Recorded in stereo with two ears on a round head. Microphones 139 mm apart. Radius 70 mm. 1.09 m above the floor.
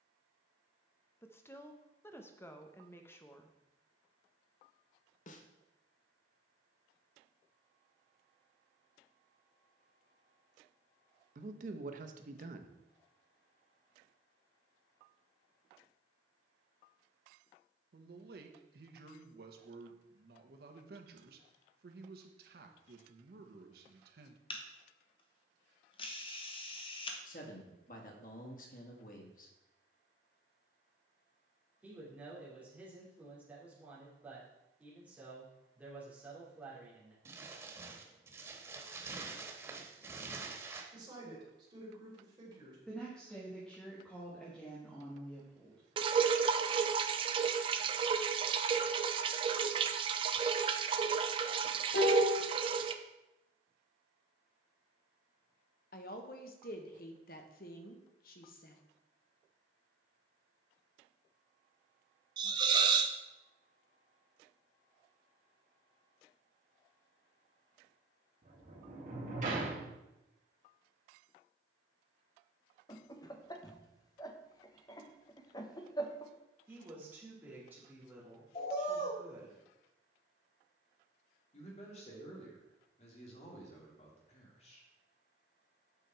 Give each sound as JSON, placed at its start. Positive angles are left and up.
{"t": 1.2, "sound": "a woman speaking", "side_deg": 15, "distance_m": 0.8}
{"t": 5.3, "sound": "a snare drum", "side_deg": 50, "distance_m": 0.8}
{"t": 11.3, "sound": "a man speaking", "side_deg": -55, "distance_m": 0.9}
{"t": 17.9, "sound": "a man speaking", "side_deg": -70, "distance_m": 1.2}
{"t": 24.5, "sound": "a camera shutter", "side_deg": 35, "distance_m": 1.1}
{"t": 27.2, "sound": "a man speaking", "side_deg": 60, "distance_m": 1.7}
{"t": 31.8, "sound": "a man speaking", "side_deg": -10, "distance_m": 2.5}
{"t": 37.2, "sound": "crumpling", "side_deg": -15, "distance_m": 1.2}
{"t": 40.9, "sound": "a woman speaking", "side_deg": -25, "distance_m": 3.5}
{"t": 42.9, "sound": "a woman speaking", "side_deg": 5, "distance_m": 1.7}
{"t": 46.0, "sound": "dripping", "side_deg": -35, "distance_m": 0.5}
{"t": 51.9, "sound": "a piano", "side_deg": 65, "distance_m": 1.4}
{"t": 55.9, "sound": "a woman speaking", "side_deg": 60, "distance_m": 1.1}
{"t": 62.4, "sound": "a hiss", "side_deg": -30, "distance_m": 0.8}
{"t": 68.4, "sound": "a sliding door", "side_deg": -50, "distance_m": 2.5}
{"t": 72.9, "sound": "laughter", "side_deg": 25, "distance_m": 0.9}
{"t": 76.7, "sound": "a woman speaking", "side_deg": -15, "distance_m": 2.5}
{"t": 78.5, "sound": "a bird", "side_deg": 65, "distance_m": 4.5}
{"t": 81.5, "sound": "a man speaking", "side_deg": 45, "distance_m": 2.5}